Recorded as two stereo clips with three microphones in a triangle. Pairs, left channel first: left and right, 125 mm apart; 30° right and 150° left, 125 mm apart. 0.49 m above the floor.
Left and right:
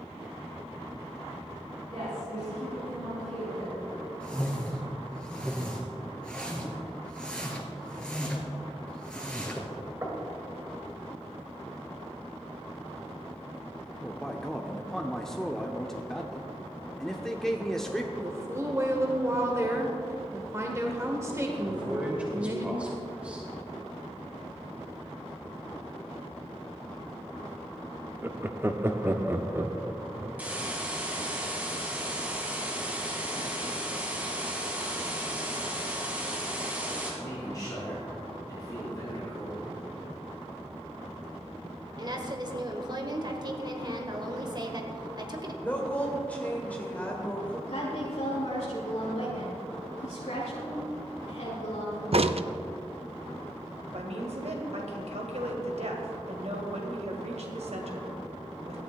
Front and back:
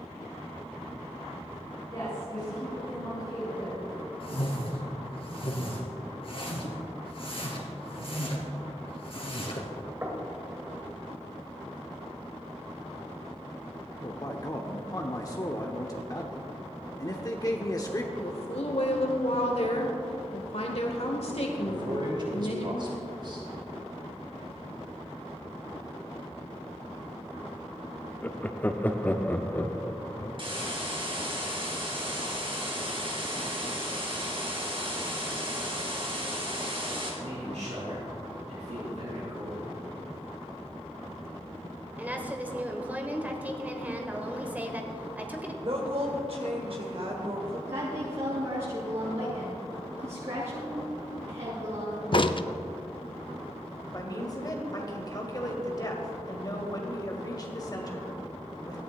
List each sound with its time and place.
1.9 s a woman speaking: 80° right, 4.5 m
4.2 s a whoosh: 10° left, 2.5 m
10.0 s knocking: 145° right, 2 m
14.0 s a man speaking: 5° left, 0.8 m
18.2 s a woman speaking: 30° right, 1.3 m
21.6 s a man speaking: 170° right, 2 m
28.2 s laughter: 75° right, 0.7 m
30.4 s a hiss: 165° right, 3 m
37.2 s a man speaking: 145° left, 4.5 m
42.0 s a woman speaking: 135° right, 1.6 m
45.6 s a woman speaking: 165° left, 1.9 m
47.7 s a woman speaking: 125° left, 4.5 m
52.1 s a crack: 70° right, 0.5 m
53.9 s a woman speaking: 85° right, 2.5 m